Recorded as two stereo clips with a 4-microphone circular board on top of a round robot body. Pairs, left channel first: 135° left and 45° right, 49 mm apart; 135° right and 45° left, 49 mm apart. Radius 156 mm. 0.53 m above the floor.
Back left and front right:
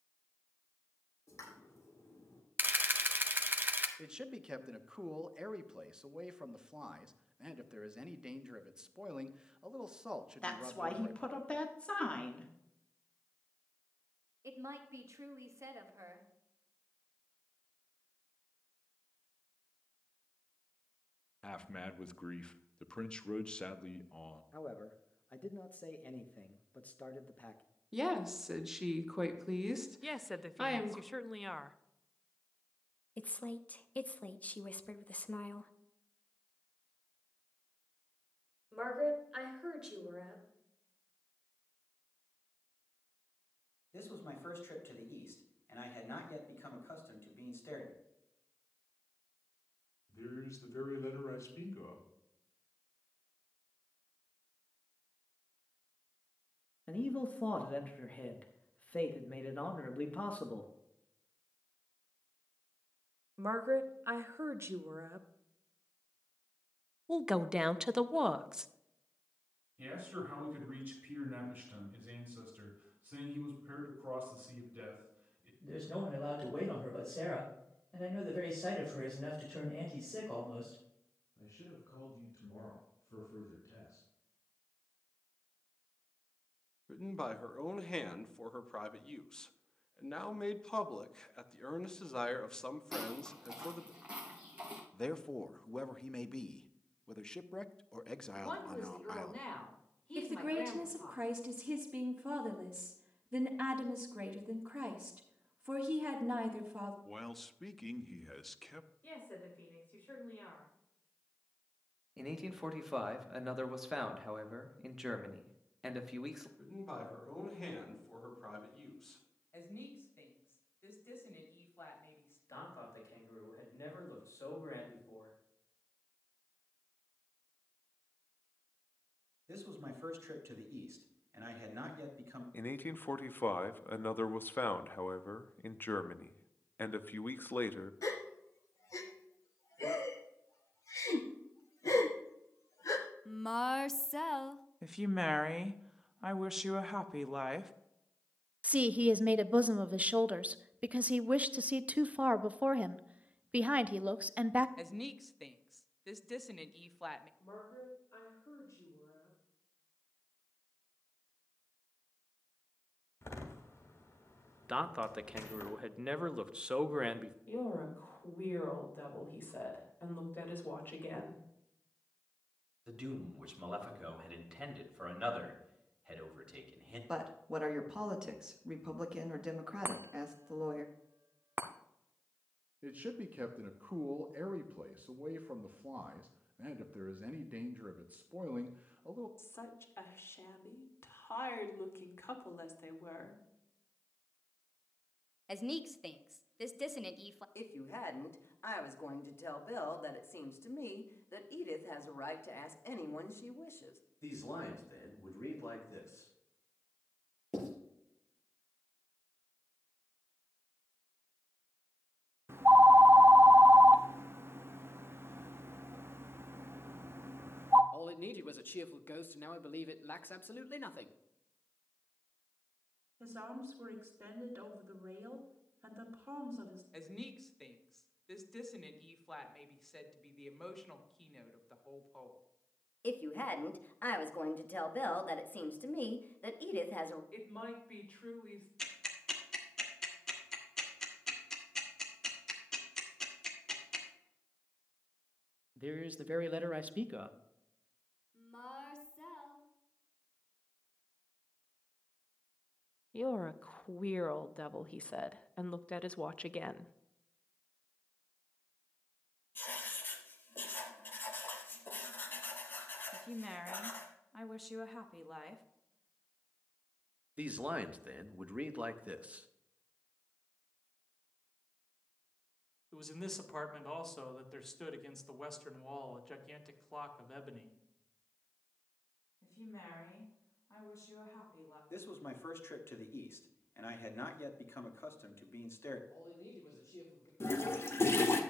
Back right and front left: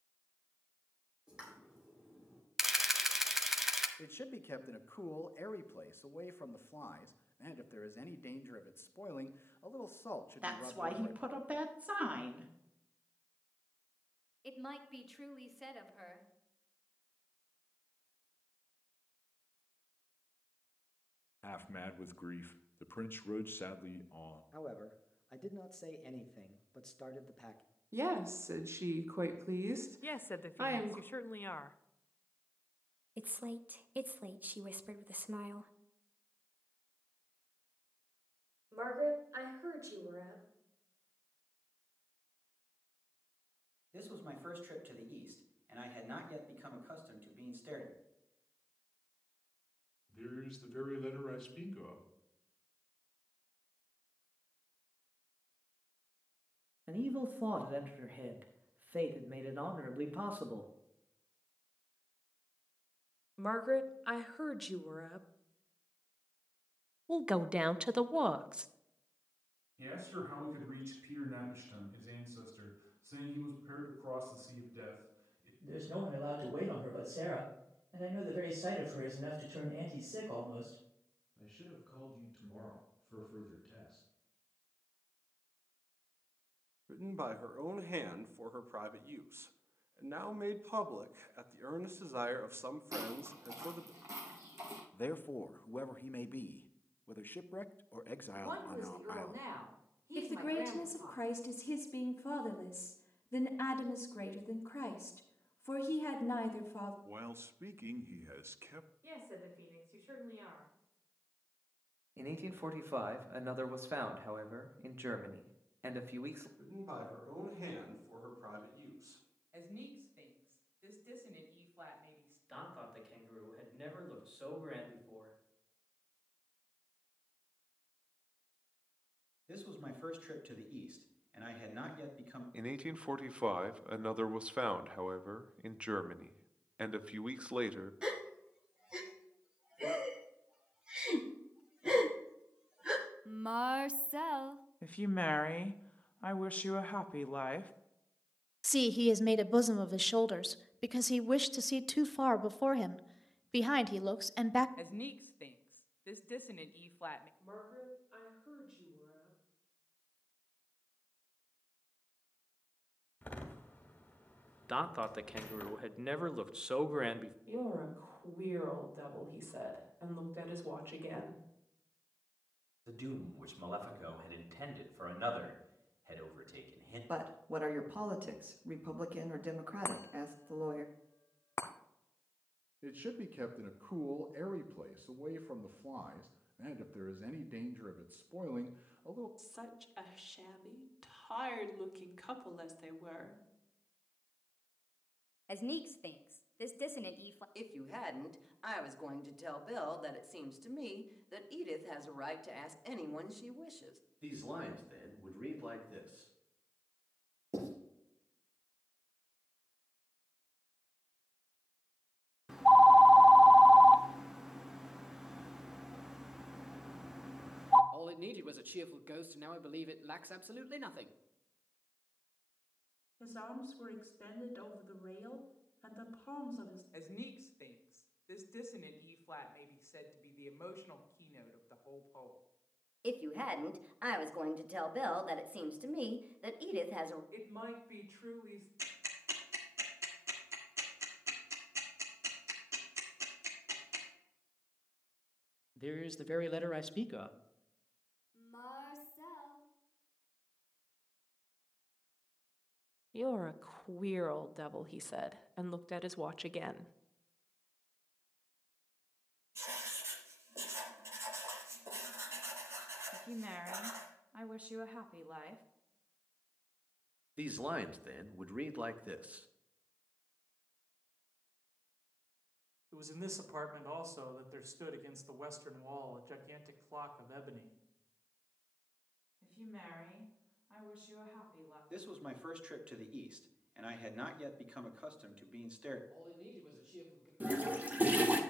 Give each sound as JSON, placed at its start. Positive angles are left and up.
{"t": 1.3, "sound": "a pop", "azimuth_deg": 115, "distance_m": 3.0}
{"t": 2.6, "sound": "a camera shutter", "azimuth_deg": -35, "distance_m": 1.4}
{"t": 4.0, "sound": "a man speaking", "azimuth_deg": -120, "distance_m": 1.1}
{"t": 10.4, "sound": "a woman speaking", "azimuth_deg": 80, "distance_m": 1.4}
{"t": 14.4, "sound": "a woman speaking", "azimuth_deg": -45, "distance_m": 1.8}
{"t": 21.4, "sound": "a man speaking", "azimuth_deg": -160, "distance_m": 0.8}
{"t": 24.5, "sound": "a man speaking", "azimuth_deg": 155, "distance_m": 1.0}
{"t": 27.9, "sound": "a woman speaking", "azimuth_deg": 35, "distance_m": 1.0}
{"t": 30.0, "sound": "a woman speaking", "azimuth_deg": -135, "distance_m": 0.7}
{"t": 33.2, "sound": "a woman speaking", "azimuth_deg": 85, "distance_m": 1.0}
{"t": 38.7, "sound": "a woman speaking", "azimuth_deg": 30, "distance_m": 3.0}
{"t": 43.9, "sound": "a man speaking", "azimuth_deg": 95, "distance_m": 3.0}
{"t": 50.1, "sound": "a man speaking", "azimuth_deg": 130, "distance_m": 3.5}
{"t": 56.9, "sound": "a man speaking", "azimuth_deg": 85, "distance_m": 1.2}
{"t": 63.4, "sound": "a woman speaking", "azimuth_deg": -45, "distance_m": 1.1}
{"t": 67.1, "sound": "a woman speaking", "azimuth_deg": 10, "distance_m": 0.8}
{"t": 69.8, "sound": "a man speaking", "azimuth_deg": 20, "distance_m": 5.5}
{"t": 75.6, "sound": "a man speaking", "azimuth_deg": 55, "distance_m": 3.5}
{"t": 81.4, "sound": "a man speaking", "azimuth_deg": 140, "distance_m": 4.5}
{"t": 86.9, "sound": "a man speaking", "azimuth_deg": 60, "distance_m": 0.9}
{"t": 92.9, "sound": "footsteps", "azimuth_deg": 45, "distance_m": 2.0}
{"t": 94.9, "sound": "a man speaking", "azimuth_deg": -155, "distance_m": 0.8}
{"t": 98.3, "sound": "a woman speaking", "azimuth_deg": 65, "distance_m": 3.0}
{"t": 100.2, "sound": "a woman speaking", "azimuth_deg": -100, "distance_m": 1.6}
{"t": 107.0, "sound": "a man speaking", "azimuth_deg": 50, "distance_m": 0.9}
{"t": 109.0, "sound": "a woman speaking", "azimuth_deg": 80, "distance_m": 3.5}
{"t": 112.2, "sound": "a man speaking", "azimuth_deg": 35, "distance_m": 1.1}
{"t": 116.6, "sound": "a man speaking", "azimuth_deg": 50, "distance_m": 3.5}
{"t": 119.5, "sound": "a woman speaking", "azimuth_deg": 90, "distance_m": 3.5}
{"t": 122.5, "sound": "a man speaking", "azimuth_deg": 125, "distance_m": 4.0}
{"t": 129.5, "sound": "a man speaking", "azimuth_deg": -20, "distance_m": 3.0}
{"t": 132.5, "sound": "a man speaking", "azimuth_deg": 105, "distance_m": 0.8}
{"t": 138.0, "sound": "a gasp", "azimuth_deg": 120, "distance_m": 1.0}
{"t": 143.2, "sound": "a woman speaking", "azimuth_deg": 60, "distance_m": 0.6}
{"t": 144.8, "sound": "a woman speaking", "azimuth_deg": -120, "distance_m": 0.7}
{"t": 148.6, "sound": "a woman speaking", "azimuth_deg": -45, "distance_m": 0.7}
{"t": 154.8, "sound": "a woman speaking", "azimuth_deg": -135, "distance_m": 0.8}
{"t": 157.4, "sound": "a woman speaking", "azimuth_deg": 120, "distance_m": 2.5}
{"t": 163.2, "sound": "a door slam", "azimuth_deg": 165, "distance_m": 2.0}
{"t": 164.7, "sound": "a man speaking", "azimuth_deg": -5, "distance_m": 0.9}
{"t": 167.5, "sound": "a woman speaking", "azimuth_deg": 85, "distance_m": 3.5}
{"t": 172.9, "sound": "a man speaking", "azimuth_deg": 25, "distance_m": 3.0}
{"t": 177.1, "sound": "a woman speaking", "azimuth_deg": 20, "distance_m": 1.2}
{"t": 179.8, "sound": "a chime", "azimuth_deg": -95, "distance_m": 0.5}
{"t": 182.8, "sound": "a man speaking", "azimuth_deg": 0, "distance_m": 0.9}
{"t": 189.4, "sound": "a woman speaking", "azimuth_deg": 125, "distance_m": 1.9}
{"t": 195.5, "sound": "a woman speaking", "azimuth_deg": -130, "distance_m": 1.0}
{"t": 197.6, "sound": "a woman speaking", "azimuth_deg": 130, "distance_m": 1.6}
{"t": 204.2, "sound": "a man speaking", "azimuth_deg": 110, "distance_m": 5.0}
{"t": 207.5, "sound": "writing", "azimuth_deg": 35, "distance_m": 5.0}
{"t": 212.5, "sound": "a phone ringing", "azimuth_deg": -35, "distance_m": 0.9}
{"t": 217.9, "sound": "a man speaking", "azimuth_deg": 90, "distance_m": 1.0}
{"t": 223.2, "sound": "a woman speaking", "azimuth_deg": -80, "distance_m": 2.0}
{"t": 226.9, "sound": "a woman speaking", "azimuth_deg": -140, "distance_m": 1.6}
{"t": 233.0, "sound": "a woman speaking", "azimuth_deg": 95, "distance_m": 1.4}
{"t": 237.3, "sound": "a woman speaking", "azimuth_deg": 70, "distance_m": 3.5}
{"t": 238.8, "sound": "ticking", "azimuth_deg": 55, "distance_m": 2.0}
{"t": 245.8, "sound": "a man speaking", "azimuth_deg": -70, "distance_m": 1.0}
{"t": 248.3, "sound": "a woman speaking", "azimuth_deg": -155, "distance_m": 1.5}
{"t": 253.1, "sound": "a woman speaking", "azimuth_deg": 140, "distance_m": 0.6}
{"t": 259.6, "sound": "writing", "azimuth_deg": 80, "distance_m": 1.4}
{"t": 263.1, "sound": "a woman speaking", "azimuth_deg": 40, "distance_m": 1.2}
{"t": 267.4, "sound": "a man speaking", "azimuth_deg": 0, "distance_m": 1.1}
{"t": 272.9, "sound": "a man speaking", "azimuth_deg": 50, "distance_m": 1.6}
{"t": 279.4, "sound": "a woman speaking", "azimuth_deg": 115, "distance_m": 5.0}
{"t": 281.9, "sound": "a man speaking", "azimuth_deg": 110, "distance_m": 1.8}
{"t": 286.1, "sound": "a man speaking", "azimuth_deg": 120, "distance_m": 3.5}
{"t": 287.4, "sound": "a toilet flushing", "azimuth_deg": 100, "distance_m": 1.6}